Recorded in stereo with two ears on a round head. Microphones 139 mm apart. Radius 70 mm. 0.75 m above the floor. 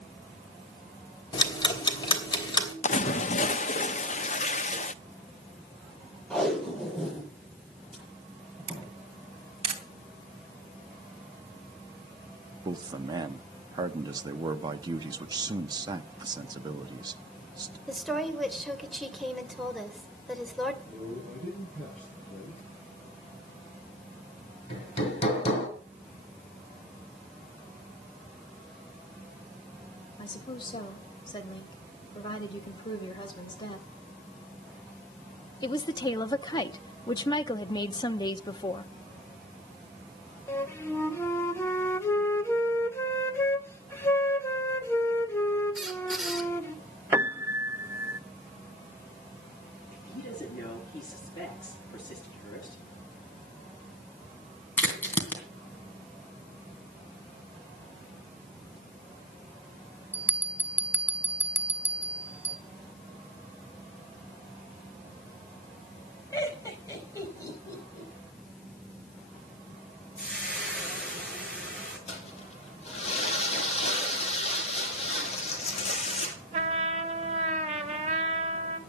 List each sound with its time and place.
1.3 s ticking: 30° left (ahead or behind), 3 m
2.8 s a splash: 45° left (ahead or behind), 0.6 m
6.3 s tape being pulled: 5° left (ahead or behind), 8 m
8.7 s a camera shutter: 40° right (ahead or behind), 2.5 m
12.7 s a man speaking: 25° right (ahead or behind), 1.0 m
17.9 s a woman speaking: centre (ahead or behind), 2.5 m
20.9 s a man speaking: 20° left (ahead or behind), 10 m
24.7 s hammering: 40° left (ahead or behind), 3 m
30.2 s a woman speaking: 30° left (ahead or behind), 3 m
35.6 s a woman speaking: 25° left (ahead or behind), 0.8 m
40.5 s a flute: 15° left (ahead or behind), 0.9 m
45.8 s a squeak: centre (ahead or behind), 2.0 m
47.1 s a piano: 15° right (ahead or behind), 0.6 m
49.9 s a woman speaking: 25° left (ahead or behind), 10 m
54.8 s a crack: 15° left (ahead or behind), 2.5 m
60.1 s a bell: 15° right (ahead or behind), 1.1 m
66.3 s laughter: 20° left (ahead or behind), 4.5 m
70.2 s frying: 10° left (ahead or behind), 7 m
72.1 s crumpling: 45° left (ahead or behind), 3.5 m
76.5 s a trumpet: 45° right (ahead or behind), 1.4 m